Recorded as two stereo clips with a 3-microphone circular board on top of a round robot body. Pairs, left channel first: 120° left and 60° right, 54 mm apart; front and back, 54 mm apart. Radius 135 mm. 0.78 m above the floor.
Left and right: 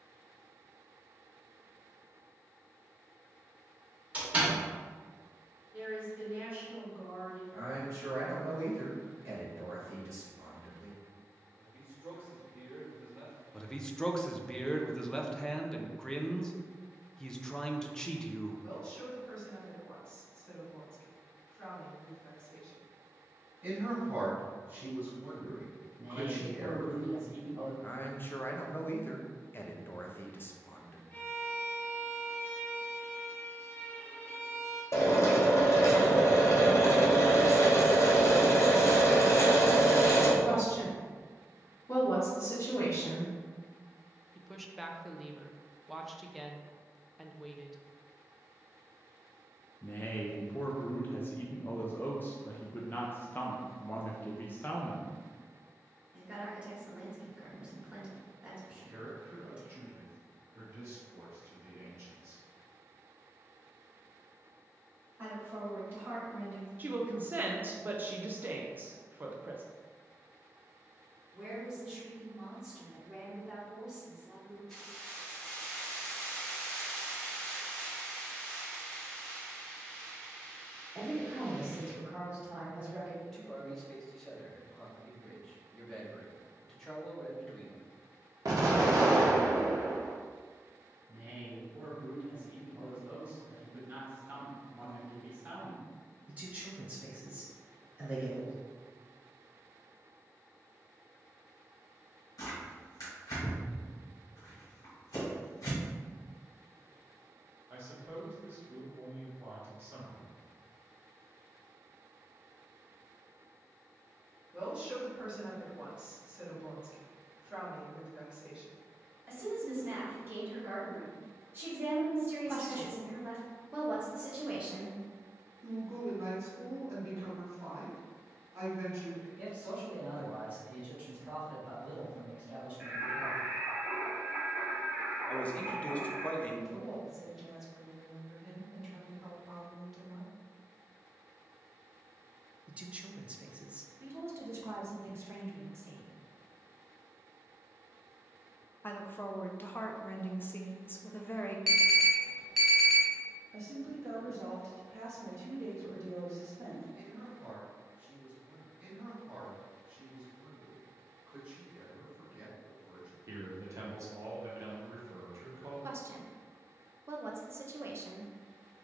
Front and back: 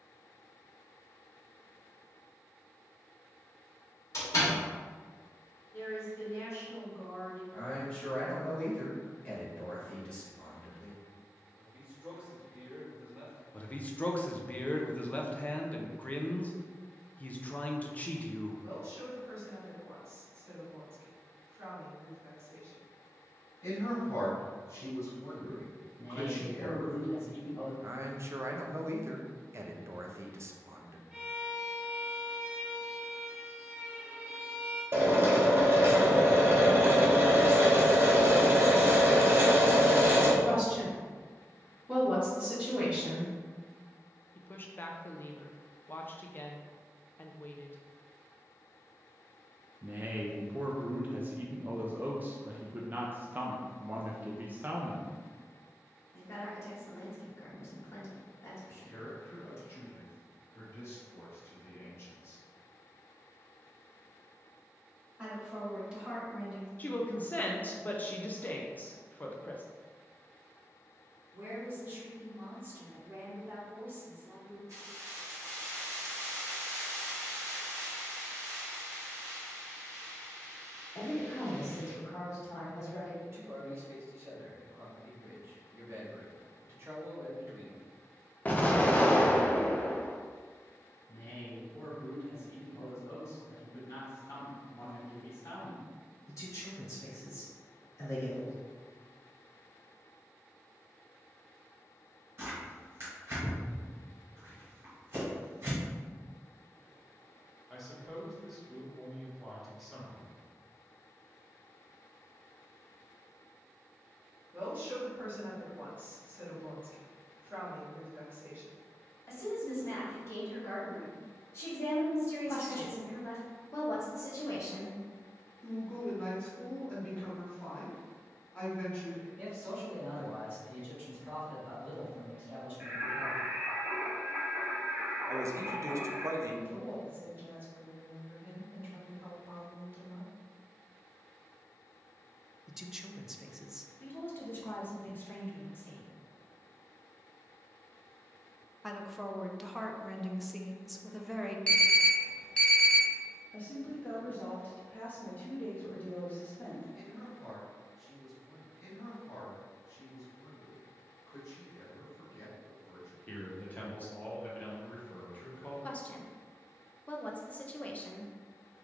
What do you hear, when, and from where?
4.1 s a door slam: straight ahead, 1.5 m
5.7 s a woman speaking: 10° right, 2.0 m
7.5 s a man speaking: 70° right, 1.8 m
11.6 s a man speaking: 115° right, 1.5 m
13.5 s a man speaking: 45° left, 0.5 m
18.6 s a woman speaking: 170° right, 1.8 m
23.6 s a man speaking: 10° right, 1.8 m
26.0 s a man speaking: 35° right, 1.5 m
27.8 s a man speaking: 160° left, 0.6 m
31.1 s a violin: 130° left, 1.1 m
34.9 s a drill: 140° left, 0.8 m
40.4 s a woman speaking: 115° left, 1.0 m
44.4 s a woman speaking: 30° left, 0.5 m
49.8 s a man speaking: 145° left, 0.5 m
56.1 s a woman speaking: 5° left, 1.6 m
58.7 s a man speaking: 30° right, 1.7 m
65.2 s a woman speaking: 110° right, 1.8 m
66.8 s a woman speaking: 35° right, 0.6 m
71.3 s a woman speaking: 135° right, 1.7 m
74.7 s keys jangling: 160° right, 1.4 m
81.0 s a woman speaking: 5° right, 1.6 m
83.2 s a man speaking: 155° right, 1.3 m
88.5 s an explosion: 65° right, 0.6 m
91.1 s a man speaking: 10° right, 2.0 m
96.3 s a man speaking: straight ahead, 2.0 m
102.4 s tearing paper: 135° left, 1.1 m
107.7 s a man speaking: 90° right, 1.5 m
114.5 s a woman speaking: 130° right, 1.7 m
119.3 s a woman speaking: 20° right, 1.8 m
122.5 s a woman speaking: 10° left, 0.8 m
125.6 s a woman speaking: 65° right, 1.7 m
129.4 s a man speaking: 120° right, 1.7 m
132.8 s singing: 120° right, 1.4 m
135.3 s a man speaking: straight behind, 0.6 m
136.7 s a woman speaking: 145° right, 1.5 m
142.7 s a man speaking: 105° right, 0.5 m
144.0 s a woman speaking: 40° right, 0.9 m
148.8 s a woman speaking: 90° left, 0.5 m
151.7 s an alarm: 5° left, 1.5 m
153.5 s a woman speaking: 50° right, 1.3 m
156.9 s a man speaking: 95° right, 1.1 m
158.8 s a man speaking: 5° left, 1.6 m
163.3 s a man speaking: 55° right, 0.9 m
165.8 s a woman speaking: 55° right, 0.6 m